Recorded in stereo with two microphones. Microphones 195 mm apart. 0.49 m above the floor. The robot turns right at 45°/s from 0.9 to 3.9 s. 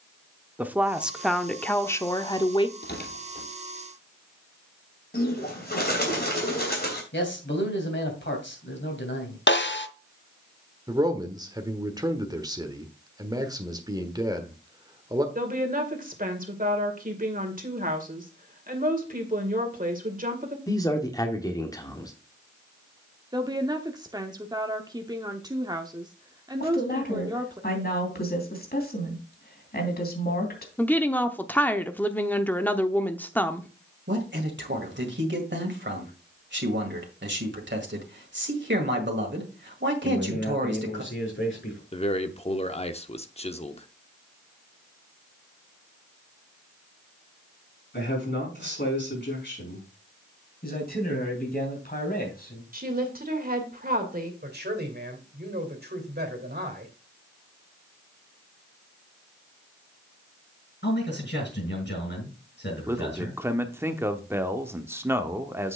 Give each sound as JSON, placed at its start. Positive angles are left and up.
{"t": 0.6, "sound": "a woman speaking", "side_deg": -10, "distance_m": 0.7}
{"t": 2.8, "sound": "tearing paper", "side_deg": 65, "distance_m": 1.9}
{"t": 5.1, "sound": "a bird", "side_deg": 55, "distance_m": 2.5}
{"t": 7.1, "sound": "a man speaking", "side_deg": 70, "distance_m": 3.0}
{"t": 9.5, "sound": "a snare drum", "side_deg": 70, "distance_m": 0.7}
{"t": 10.9, "sound": "a man speaking", "side_deg": -20, "distance_m": 1.2}
{"t": 15.3, "sound": "a woman speaking", "side_deg": -45, "distance_m": 2.0}
{"t": 20.7, "sound": "a man speaking", "side_deg": 20, "distance_m": 1.3}
{"t": 23.3, "sound": "a woman speaking", "side_deg": -20, "distance_m": 0.8}
{"t": 26.6, "sound": "a woman speaking", "side_deg": 55, "distance_m": 3.0}
{"t": 30.8, "sound": "a woman speaking", "side_deg": 10, "distance_m": 0.8}
{"t": 34.1, "sound": "a man speaking", "side_deg": -65, "distance_m": 1.9}
{"t": 40.0, "sound": "a man speaking", "side_deg": 80, "distance_m": 5.5}
{"t": 41.9, "sound": "a man speaking", "side_deg": 30, "distance_m": 0.8}
{"t": 47.9, "sound": "a man speaking", "side_deg": 65, "distance_m": 5.0}
{"t": 50.6, "sound": "a man speaking", "side_deg": 50, "distance_m": 3.5}
{"t": 52.7, "sound": "a woman speaking", "side_deg": -50, "distance_m": 2.0}
{"t": 54.4, "sound": "a man speaking", "side_deg": -55, "distance_m": 2.5}
{"t": 60.8, "sound": "a man speaking", "side_deg": 65, "distance_m": 6.5}
{"t": 62.9, "sound": "a man speaking", "side_deg": -10, "distance_m": 0.9}